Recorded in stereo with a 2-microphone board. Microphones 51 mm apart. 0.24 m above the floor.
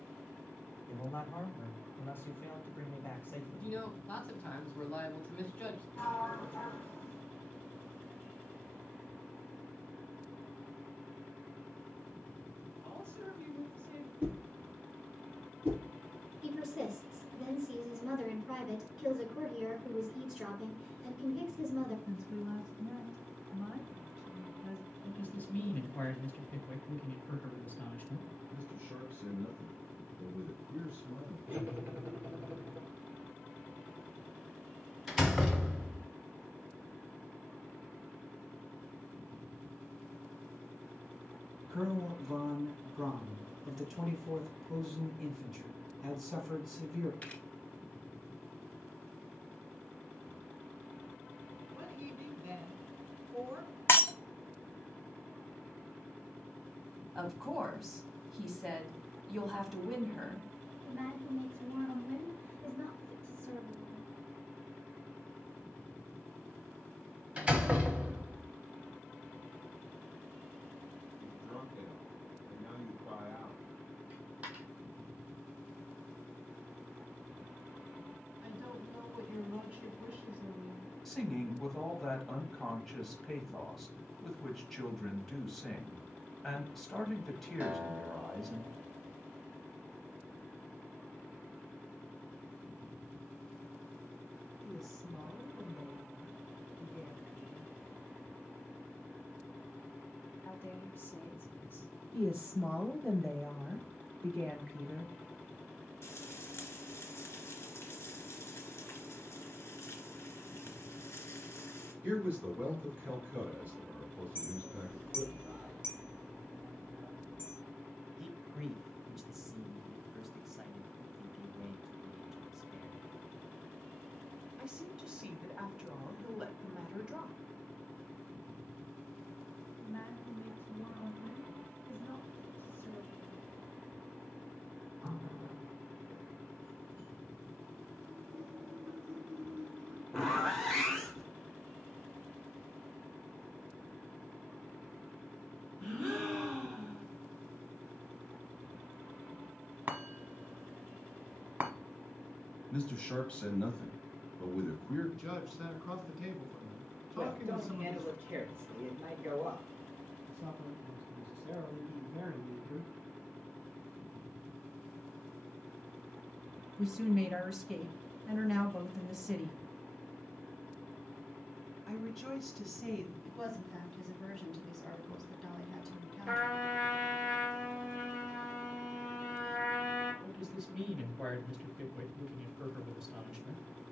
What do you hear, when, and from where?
0.9 s a man speaking: 35° left (ahead or behind), 1.6 m
3.6 s a man speaking: 25° left (ahead or behind), 1.5 m
6.0 s a sliding door: 20° left (ahead or behind), 1.5 m
12.8 s a woman speaking: 45° right (ahead or behind), 2.5 m
14.2 s a whoosh: 30° right (ahead or behind), 2 m
16.4 s a woman speaking: 15° right (ahead or behind), 3.5 m
22.1 s a woman speaking: 15° right (ahead or behind), 2 m
25.0 s a man speaking: 30° left (ahead or behind), 1.1 m
28.5 s a man speaking: 25° right (ahead or behind), 3 m
31.5 s cutlery clinking: 40° right (ahead or behind), 2.5 m
35.1 s a door slam: 5° right (ahead or behind), 1.3 m
41.7 s a man speaking: 5° right (ahead or behind), 2.5 m
47.2 s a camera shutter: 25° left (ahead or behind), 1.0 m
51.7 s a woman speaking: 45° right (ahead or behind), 2.5 m
53.9 s breaking glass: 50° left (ahead or behind), 0.8 m
57.1 s a woman speaking: 5° right (ahead or behind), 1.4 m
60.8 s a woman speaking: 40° right (ahead or behind), 3.5 m
67.4 s a door slam: 25° right (ahead or behind), 1.1 m
71.2 s a man speaking: 20° right (ahead or behind), 3 m
74.1 s a dropped coin: 30° right (ahead or behind), 1.6 m
78.4 s a woman speaking: 25° right (ahead or behind), 1.9 m
81.0 s a man speaking: 5° left (ahead or behind), 1.3 m
87.6 s a guitar: 30° right (ahead or behind), 1.1 m
94.6 s a woman speaking: centre (ahead or behind), 2 m
100.5 s a woman speaking: 40° left (ahead or behind), 1.2 m
102.1 s a woman speaking: 25° right (ahead or behind), 3 m
106.0 s frying: 55° left (ahead or behind), 1.6 m
112.0 s a man speaking: 30° right (ahead or behind), 2.5 m
114.3 s a clink: 25° right (ahead or behind), 3 m
118.2 s a man speaking: 5° right (ahead or behind), 1.0 m
124.6 s a woman speaking: 15° right (ahead or behind), 1.1 m
129.8 s a woman speaking: 40° left (ahead or behind), 1.5 m
135.0 s a running tap: 25° right (ahead or behind), 2.5 m
140.1 s a zipper: centre (ahead or behind), 1.1 m
145.8 s a gasp: 10° right (ahead or behind), 2.5 m
149.9 s a chime: 40° right (ahead or behind), 0.8 m
152.7 s a man speaking: 20° left (ahead or behind), 1.2 m
155.2 s a man speaking: 5° right (ahead or behind), 2.5 m
157.2 s a man speaking: 40° right (ahead or behind), 3.5 m
160.3 s a man speaking: 30° right (ahead or behind), 3.5 m
166.8 s a woman speaking: 5° right (ahead or behind), 1.0 m
171.9 s a woman speaking: 5° left (ahead or behind), 1.3 m
173.2 s a woman speaking: 10° left (ahead or behind), 1.7 m
176.3 s a trumpet: 15° right (ahead or behind), 2.5 m
180.2 s a man speaking: 15° right (ahead or behind), 1.3 m